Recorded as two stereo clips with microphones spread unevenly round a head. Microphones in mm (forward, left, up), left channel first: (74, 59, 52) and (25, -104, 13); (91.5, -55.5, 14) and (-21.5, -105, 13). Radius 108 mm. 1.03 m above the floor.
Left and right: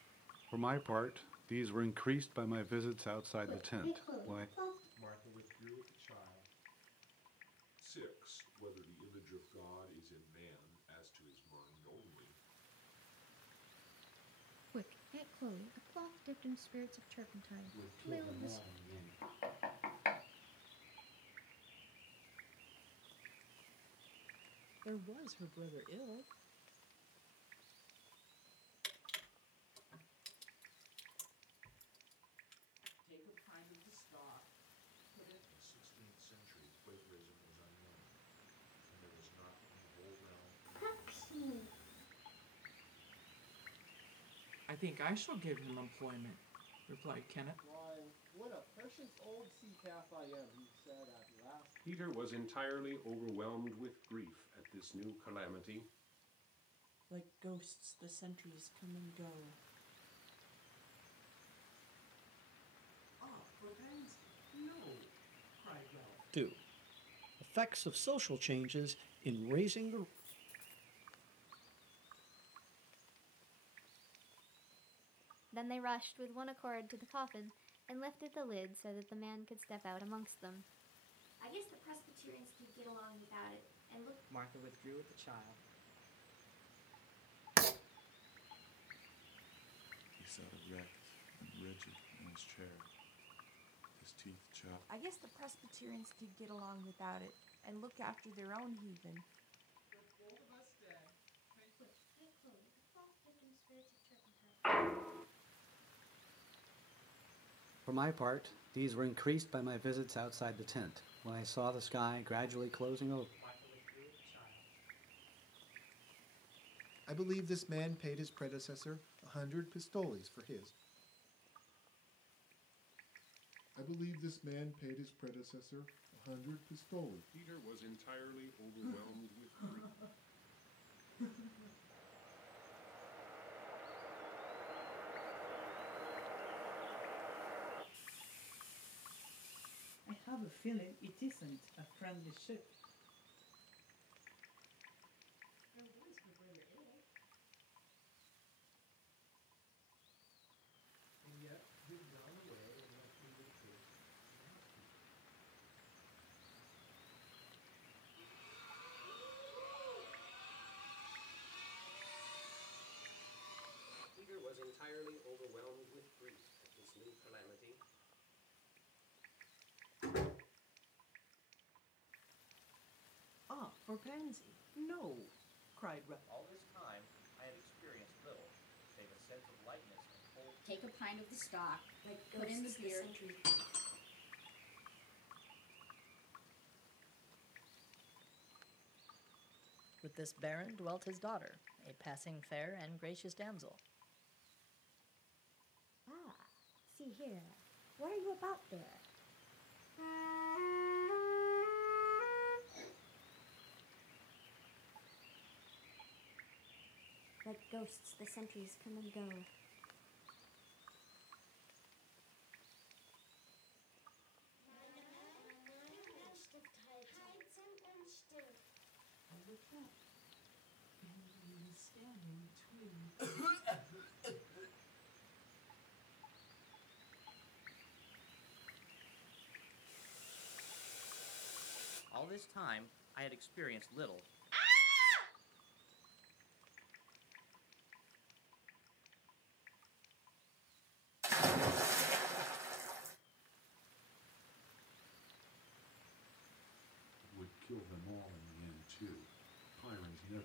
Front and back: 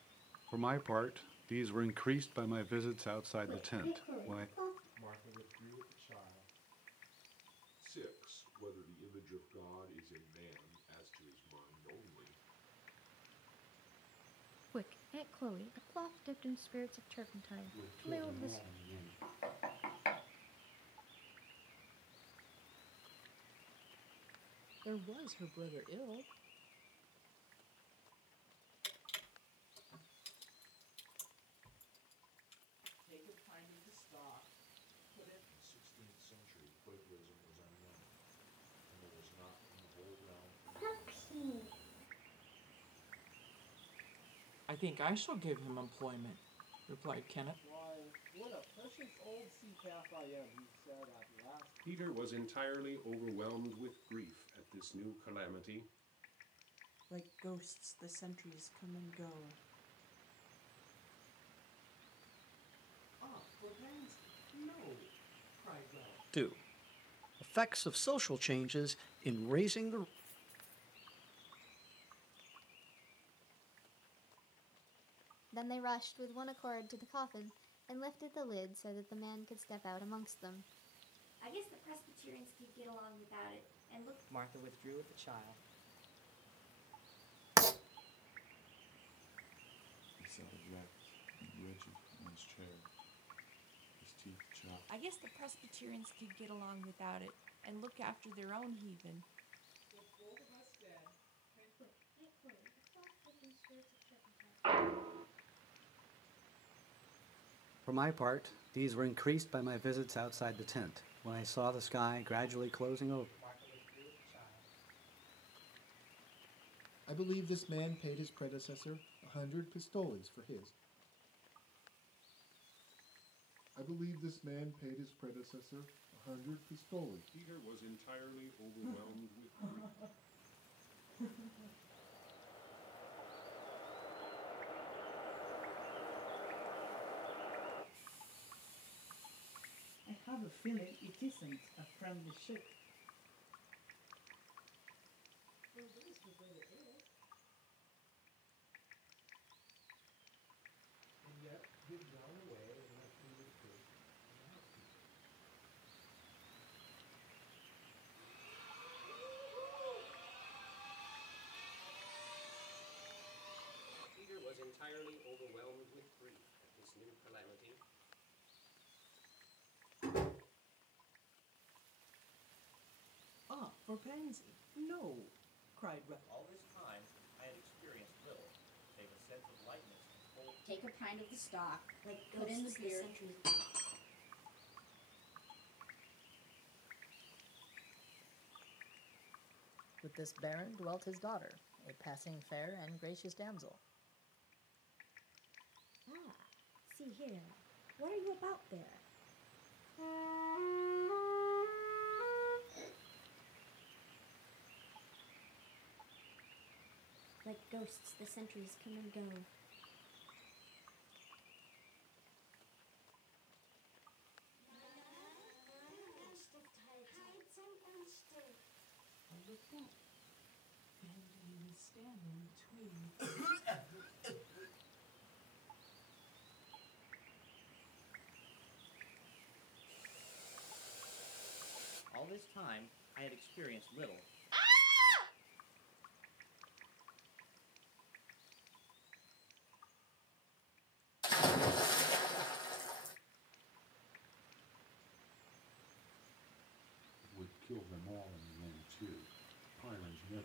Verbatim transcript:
For my part, these were increased by my visits outside the tent. Why? Martha withdrew with the child. Six, whether the image of God is in man as to his mind only. Quick, Aunt Chloe, a cloth dipped in spirits of turpentine. Lay over this. There was her brother ill. Take it kindly to stop. Put it. In the sixteenth century, Quakerism was unknown, and there was not in the whole realm. Pepsi. I think I shall give him employment, replied Kenneth. Why, what a precious old sea calf I am, he said at last. Peter was entirely overwhelmed with grief at this new calamity. Like ghosts, the centuries come and go. Ah, Clovis, no, cried Ralph. Two. Effects of social changes in raising the... Then they rushed with one accord to the coffin and lifted the lid so that the man could step out amongst them. I guess the Presbyterians could get along without it, and look... Martha withdrew with the child. He sat erect and rigid in his chair, his teeth chapped. I guess the Presbyterians could get along without it, and look after their own heathen. The both of us dead. Quick, Aunt Chloe, the cloth dipped in spirits of turpentine. For my part, these were increased by my visits outside the tent, when I saw the sky gradually closing over. I believe this man paid his predecessor a hundred pistoles for his. I believe this man paid his predecessor a hundred pistoles. Peter was entirely overwhelmed with grief. I have a feeling it isn't a friendly ship. Well, it is the way it is. And yet, we've gone away and left me with this. Peter was entirely overwhelmed with grief at this new calamity. Ah, for Pansy. No, cried Ralph. All this time, I had experienced little, save a sense of lightness and cold. Take a pint of the stock, like put in the beer. With this baron dwelt his daughter, a passing fair and gracious damsel. Ah, see here. What are you about there? Like ghosts, the centuries come and go. And with that, Benjamin is standing between. All this time, I had experienced little. Would kill them all in the end, too. Pirates never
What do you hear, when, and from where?
0.5 s a man speaking: 95° right, 0.5 m
3.5 s a woman speaking: 50° left, 6 m
5.0 s a man speaking: 60° left, 9 m
7.8 s a man speaking: 50° left, 6 m
14.7 s a woman speaking: 75° right, 0.9 m
17.6 s a man speaking: 75° left, 7 m
19.2 s knocking: 35° left, 1.6 m
24.9 s a woman speaking: 120° right, 0.7 m
28.8 s crushing: 15° right, 3.5 m
33.0 s a woman speaking: 80° left, 7.5 m
35.5 s a man speaking: 85° left, 7.5 m
40.6 s a child speaking: 105° left, 2.0 m
44.7 s a woman speaking: 115° right, 1.0 m
47.6 s a man speaking: 15° right, 1.7 m
51.9 s a man speaking: 170° left, 1.1 m
57.1 s a woman speaking: 45° right, 1.3 m
63.2 s a woman speaking: 70° left, 7 m
66.3 s a man speaking: 65° right, 0.7 m
70.2 s a dropped coin: 90° left, 6 m
75.5 s a woman speaking: 35° right, 0.7 m
81.4 s a woman speaking: 65° left, 8.5 m
84.3 s a man speaking: 140° right, 1.2 m
87.6 s writing: 95° right, 1.2 m
90.2 s a man speaking: 55° left, 1.0 m
94.9 s a woman speaking: 160° right, 0.6 m
99.9 s a woman speaking: 90° left, 8 m
101.8 s a woman speaking: 65° left, 6.5 m
104.6 s a clunk: 175° left, 0.7 m
107.9 s a man speaking: 115° right, 0.7 m
113.4 s a man speaking: 95° left, 5.5 m
117.1 s a man speaking: 20° right, 1.0 m
123.8 s a man speaking: 130° left, 1.0 m
127.3 s a man speaking: 35° left, 1.4 m
128.8 s laughter: 90° left, 5 m
131.9 s a whoosh: 20° right, 1.5 m
137.9 s frying: 90° left, 2 m
140.1 s a man speaking: 35° left, 1.4 m
145.7 s a woman speaking: 45° left, 10 m
151.2 s a man speaking: 55° left, 5.5 m
158.2 s a splash: 90° left, 7 m
164.2 s a man speaking: 5° right, 3.5 m
170.0 s a door slam: 60° left, 10 m
173.5 s a woman speaking: 165° left, 1.2 m
176.3 s a man speaking: straight ahead, 3 m
180.7 s a woman speaking: 40° left, 2 m
182.0 s a woman speaking: 45° left, 4 m
183.4 s breaking glass: 75° left, 5.5 m
190.0 s a man speaking: 30° right, 0.7 m
196.1 s a woman speaking: 175° left, 0.7 m
200.0 s a flute: 70° left, 0.6 m
202.7 s writing: 45° left, 9 m
207.4 s a woman speaking: 155° left, 0.7 m
214.4 s a cupboard door: 25° left, 5.5 m
219.3 s a woman speaking: 60° left, 4.5 m
223.2 s a cough: 15° left, 3.5 m
229.9 s boiling: 70° left, 1.9 m
232.1 s a man speaking: 55° left, 0.6 m
234.5 s a scream: 100° right, 1.2 m
241.2 s a splash: 30° right, 2 m
247.2 s a man speaking: 100° left, 1.9 m